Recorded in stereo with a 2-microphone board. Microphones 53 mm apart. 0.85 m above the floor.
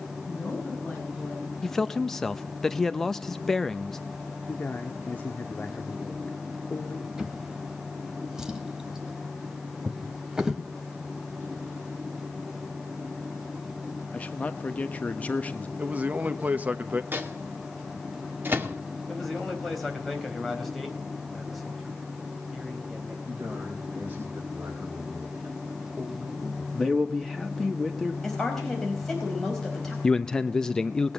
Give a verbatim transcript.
He felt himself that he had lost his bearings. He died as he had latterly looked. I shall not forget your exertions. It was the only place I could think. It was the only place I could think of, Your Majesty. They will be happy with their... As Archer had been sickly most of the time. You intend visiting Il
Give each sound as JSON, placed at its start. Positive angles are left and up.
{"t": 0.3, "sound": "a woman speaking", "side_deg": 25, "distance_m": 8.0}
{"t": 1.6, "sound": "a man speaking", "side_deg": 5, "distance_m": 0.6}
{"t": 4.5, "sound": "a man speaking", "side_deg": 35, "distance_m": 1.5}
{"t": 7.2, "sound": "a drawer", "side_deg": -10, "distance_m": 1.3}
{"t": 14.1, "sound": "a man speaking", "side_deg": 25, "distance_m": 1.3}
{"t": 15.8, "sound": "a man speaking", "side_deg": -30, "distance_m": 1.1}
{"t": 17.1, "sound": "a microwave", "side_deg": -40, "distance_m": 1.9}
{"t": 19.1, "sound": "a man speaking", "side_deg": 5, "distance_m": 4.0}
{"t": 23.2, "sound": "a man speaking", "side_deg": -30, "distance_m": 4.5}
{"t": 26.7, "sound": "a man speaking", "side_deg": 5, "distance_m": 1.3}
{"t": 28.2, "sound": "a woman speaking", "side_deg": 10, "distance_m": 4.0}
{"t": 30.0, "sound": "a man speaking", "side_deg": 10, "distance_m": 0.5}